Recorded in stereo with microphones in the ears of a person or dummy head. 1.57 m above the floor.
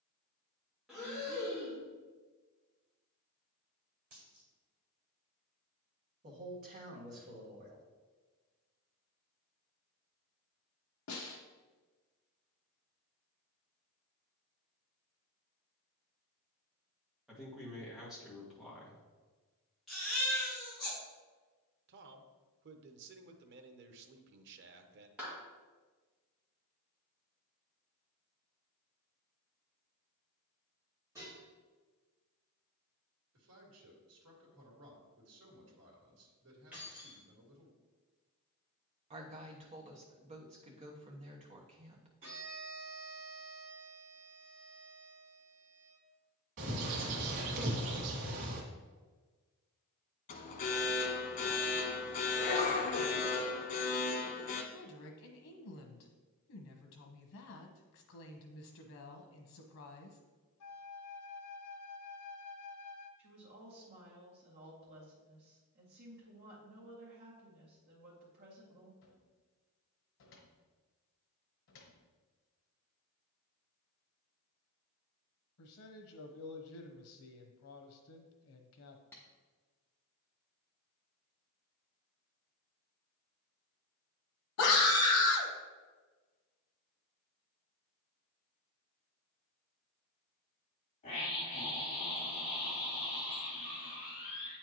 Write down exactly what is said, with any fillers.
The whole town was full of oil. I think we may ask in reply. Tom, who had been sitting with the men in their sleeping shack that The flagship struck upon a rock with so much violence that had the sea been a little Our guide told us that boats could go from there to our camp. Frederick in England! You never told me that, exclaimed Mister Bell in surprise. She was all smiles and all pleasantness, and seemed to want no other happiness than what the present moment Percentage of illegitimacy in Protestant and Catholic.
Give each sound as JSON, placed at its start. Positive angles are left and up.
{"t": 0.9, "sound": "breathing", "side_deg": 0, "distance_m": 1.9}
{"t": 4.1, "sound": "a dropped coin", "side_deg": -30, "distance_m": 1.4}
{"t": 6.2, "sound": "a man speaking", "side_deg": -40, "distance_m": 1.6}
{"t": 11.1, "sound": "a snare drum", "side_deg": 60, "distance_m": 1.1}
{"t": 17.3, "sound": "a man speaking", "side_deg": -5, "distance_m": 1.7}
{"t": 19.9, "sound": "a baby crying", "side_deg": 0, "distance_m": 2.5}
{"t": 21.9, "sound": "a man speaking", "side_deg": -65, "distance_m": 0.8}
{"t": 25.2, "sound": "a clap", "side_deg": -10, "distance_m": 2.5}
{"t": 31.1, "sound": "dishes clattering", "side_deg": -15, "distance_m": 3.0}
{"t": 33.3, "sound": "a man speaking", "side_deg": -75, "distance_m": 2.0}
{"t": 36.7, "sound": "keys jangling", "side_deg": -10, "distance_m": 1.8}
{"t": 39.1, "sound": "a woman speaking", "side_deg": -30, "distance_m": 1.1}
{"t": 42.2, "sound": "a violin", "side_deg": -55, "distance_m": 2.5}
{"t": 46.6, "sound": "a bird", "side_deg": -70, "distance_m": 1.8}
{"t": 50.3, "sound": "an alarm", "side_deg": 40, "distance_m": 0.9}
{"t": 54.7, "sound": "a woman speaking", "side_deg": 65, "distance_m": 1.1}
{"t": 60.6, "sound": "a flute", "side_deg": 70, "distance_m": 0.6}
{"t": 63.2, "sound": "a woman speaking", "side_deg": -50, "distance_m": 2.0}
{"t": 69.0, "sound": "a cupboard door", "side_deg": 60, "distance_m": 1.2}
{"t": 75.6, "sound": "a man speaking", "side_deg": 70, "distance_m": 1.0}
{"t": 79.1, "sound": "tapping", "side_deg": 10, "distance_m": 0.8}
{"t": 84.6, "sound": "a scream", "side_deg": 70, "distance_m": 1.2}
{"t": 91.0, "sound": "a scream", "side_deg": 30, "distance_m": 2.5}